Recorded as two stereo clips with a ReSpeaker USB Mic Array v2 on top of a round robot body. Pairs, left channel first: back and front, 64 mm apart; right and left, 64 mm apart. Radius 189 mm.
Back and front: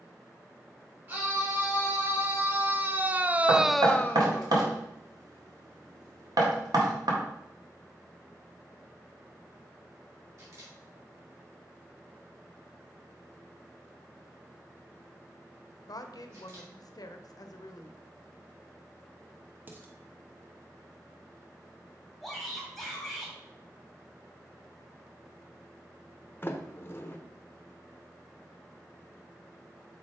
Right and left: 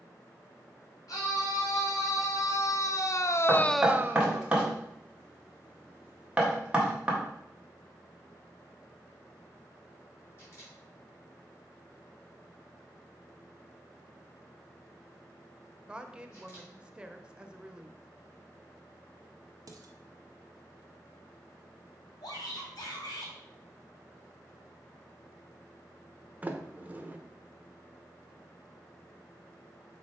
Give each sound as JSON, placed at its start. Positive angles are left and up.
{"t": 1.1, "sound": "a scream", "azimuth_deg": -60, "distance_m": 3.0}
{"t": 3.5, "sound": "knocking", "azimuth_deg": 15, "distance_m": 1.8}
{"t": 10.4, "sound": "a camera shutter", "azimuth_deg": -40, "distance_m": 3.5}
{"t": 15.9, "sound": "a woman speaking", "azimuth_deg": 165, "distance_m": 0.9}
{"t": 19.7, "sound": "dishes clattering", "azimuth_deg": 65, "distance_m": 0.9}
{"t": 22.2, "sound": "a shout", "azimuth_deg": -90, "distance_m": 2.5}
{"t": 26.4, "sound": "a sliding door", "azimuth_deg": 145, "distance_m": 1.1}